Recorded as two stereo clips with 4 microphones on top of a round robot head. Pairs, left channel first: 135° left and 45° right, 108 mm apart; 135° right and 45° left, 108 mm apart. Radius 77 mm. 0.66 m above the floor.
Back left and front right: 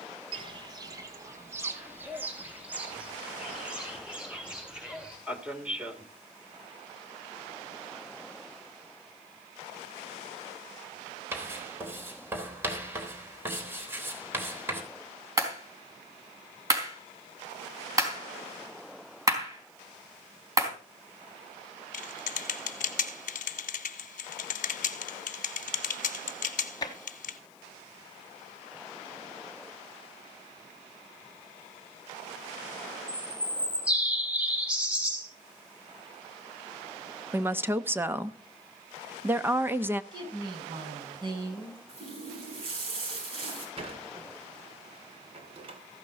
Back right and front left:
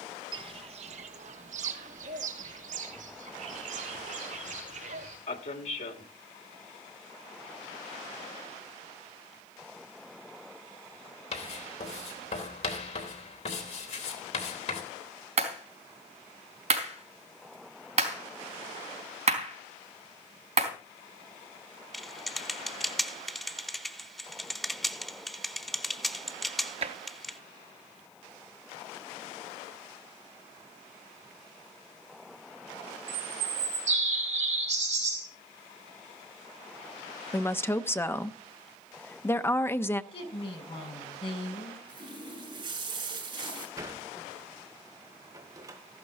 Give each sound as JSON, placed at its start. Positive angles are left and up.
{"t": 0.3, "sound": "footsteps", "azimuth_deg": -5, "distance_m": 1.0}
{"t": 5.3, "sound": "a man speaking", "azimuth_deg": -125, "distance_m": 2.5}
{"t": 11.3, "sound": "writing", "azimuth_deg": -115, "distance_m": 3.5}
{"t": 15.4, "sound": "a clap", "azimuth_deg": 15, "distance_m": 4.0}
{"t": 21.9, "sound": "typing on a keyboard", "azimuth_deg": 135, "distance_m": 0.8}
{"t": 26.8, "sound": "tapping", "azimuth_deg": 80, "distance_m": 0.9}
{"t": 33.1, "sound": "a bird", "azimuth_deg": 35, "distance_m": 4.5}
{"t": 37.3, "sound": "a woman speaking", "azimuth_deg": -95, "distance_m": 0.9}
{"t": 40.1, "sound": "a woman speaking", "azimuth_deg": -95, "distance_m": 5.5}
{"t": 41.9, "sound": "a running tap", "azimuth_deg": -5, "distance_m": 7.0}
{"t": 43.8, "sound": "a sliding door", "azimuth_deg": -10, "distance_m": 2.5}